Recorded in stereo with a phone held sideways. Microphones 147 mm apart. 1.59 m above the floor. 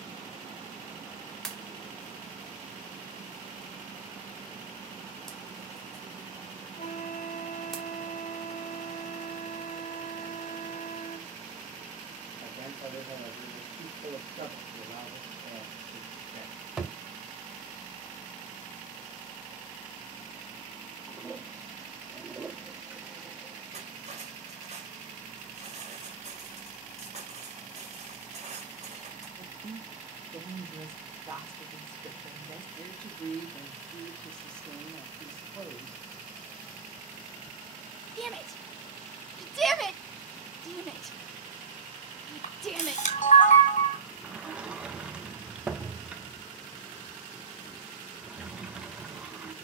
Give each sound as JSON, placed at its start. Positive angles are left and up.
{"t": 1.4, "sound": "a pop", "side_deg": 0, "distance_m": 2.5}
{"t": 6.8, "sound": "a flute", "side_deg": 70, "distance_m": 0.7}
{"t": 12.4, "sound": "a man speaking", "side_deg": -50, "distance_m": 3.0}
{"t": 16.8, "sound": "a thud", "side_deg": -5, "distance_m": 1.6}
{"t": 21.1, "sound": "a toilet flushing", "side_deg": -5, "distance_m": 1.1}
{"t": 23.7, "sound": "cutlery clinking", "side_deg": -50, "distance_m": 4.5}
{"t": 29.4, "sound": "a woman speaking", "side_deg": -20, "distance_m": 2.5}
{"t": 32.8, "sound": "a woman speaking", "side_deg": 5, "distance_m": 2.5}
{"t": 38.2, "sound": "a shout", "side_deg": 0, "distance_m": 0.8}
{"t": 42.4, "sound": "a camera shutter", "side_deg": 55, "distance_m": 2.5}
{"t": 44.2, "sound": "a sliding door", "side_deg": -10, "distance_m": 1.0}